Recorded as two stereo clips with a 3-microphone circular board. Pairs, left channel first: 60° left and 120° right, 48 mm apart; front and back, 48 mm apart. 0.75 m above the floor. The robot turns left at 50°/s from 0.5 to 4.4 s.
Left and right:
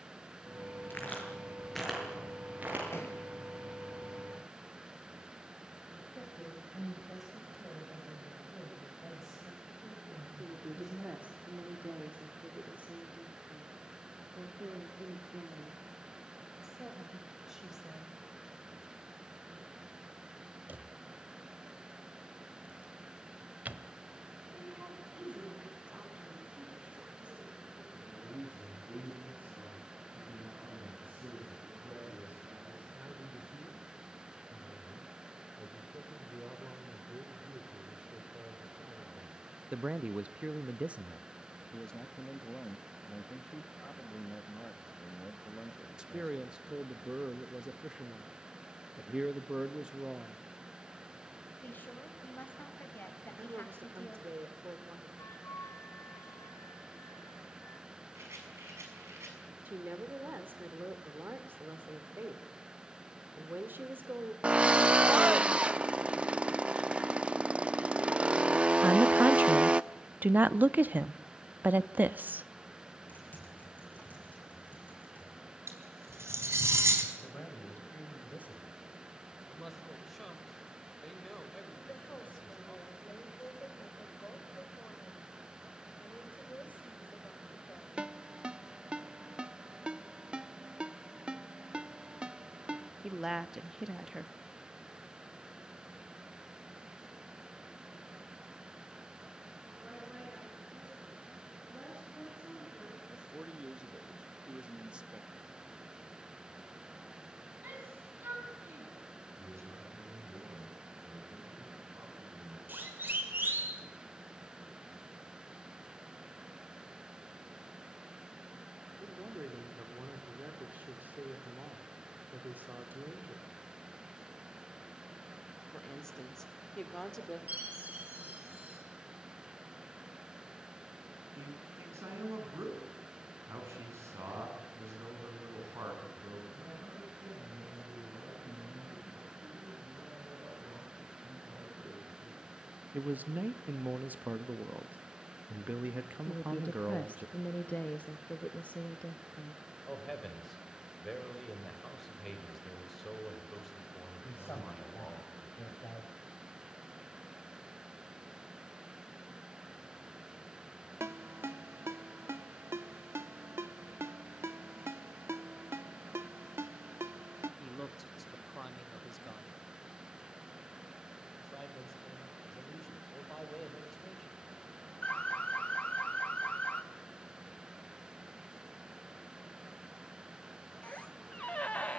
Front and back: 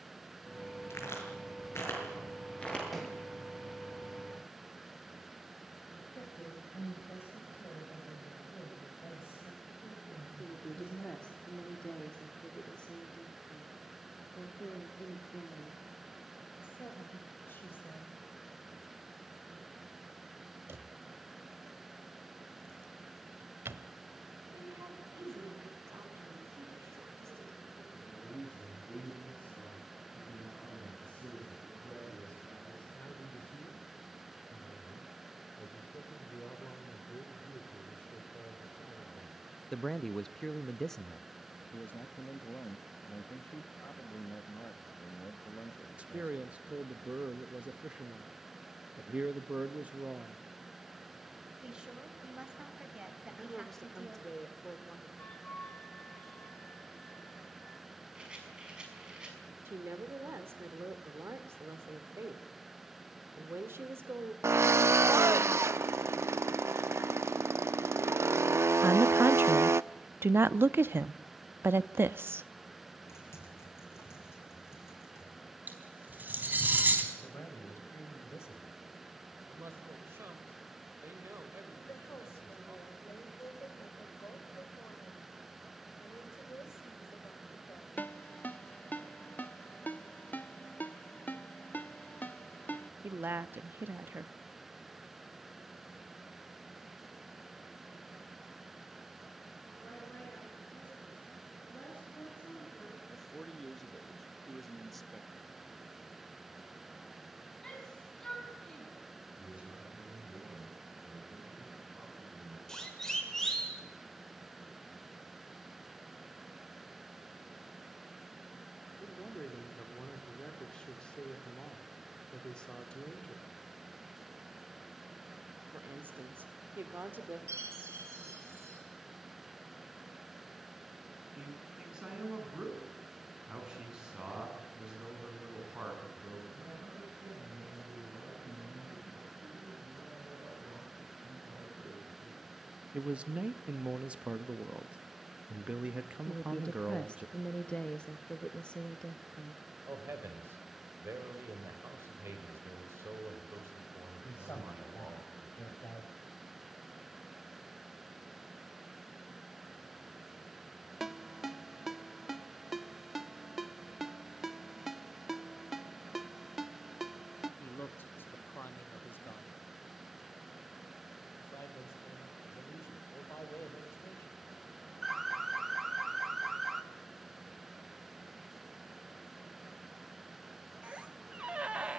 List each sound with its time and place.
0.9 s a crack: 20° left, 7 m; by 2.8 s 75° right, 7 m
2.9 s a thud: 85° left, 4.5 m; by 3.2 s 75° left, 4.5 m
6.0 s a woman speaking: 35° right, 5 m
10.4 s a woman speaking: 65° right, 2 m
16.6 s a woman speaking: 40° right, 3.5 m
20.7 s a drawer: 165° right, 1.0 m
24.5 s a woman speaking: straight behind, 6.5 m
27.9 s a man speaking: 75° right, 8.5 m
32.9 s a man speaking: 55° right, 2.5 m
39.7 s a man speaking: 75° right, 0.5 m
41.7 s a man speaking: 5° right, 0.9 m
46.0 s a man speaking: 170° right, 0.8 m
51.6 s a woman speaking: 105° left, 3.5 m
53.3 s a man speaking: 85° right, 1.9 m
55.2 s a flute: 55° left, 2.5 m
58.1 s a rattle: 110° right, 6.5 m
59.6 s a woman speaking: 160° right, 2.5 m
64.4 s a drill: 175° left, 0.6 m
68.8 s a woman speaking: 160° right, 0.7 m
73.1 s typing on a keyboard: 5° left, 7.5 m
75.7 s cutlery clinking: 135° right, 4 m
77.2 s a man speaking: 15° left, 4.5 m
79.5 s a man speaking: 150° left, 4 m
81.8 s a woman speaking: 10° left, 3.5 m
88.0 s a ringtone: 50° right, 0.7 m
93.0 s a woman speaking: 160° left, 0.8 m
99.8 s a woman speaking: 55° right, 9.5 m
103.1 s a man speaking: 80° right, 0.8 m
107.6 s a shout: 80° right, 6 m
109.3 s a man speaking: 115° right, 9.5 m
112.7 s a siren: 80° right, 4.5 m; by 113.8 s 85° right, 5 m
119.0 s a man speaking: 70° right, 2.5 m
125.7 s a woman speaking: 135° left, 2.5 m
127.5 s a chime: 165° right, 8 m
131.3 s a man speaking: 110° right, 7.5 m
136.5 s a man speaking: 140° right, 9 m
142.9 s a man speaking: 130° right, 0.8 m
146.3 s a woman speaking: 45° left, 0.7 m
149.9 s a man speaking: 150° left, 4 m
154.2 s a man speaking: 25° left, 4.5 m
161.0 s a ringtone: 95° right, 0.7 m
167.6 s a man speaking: 30° right, 0.8 m
171.4 s a man speaking: 20° right, 3 m
175.0 s an alarm: 95° left, 1.7 m
180.8 s a squeak: 115° left, 1.0 m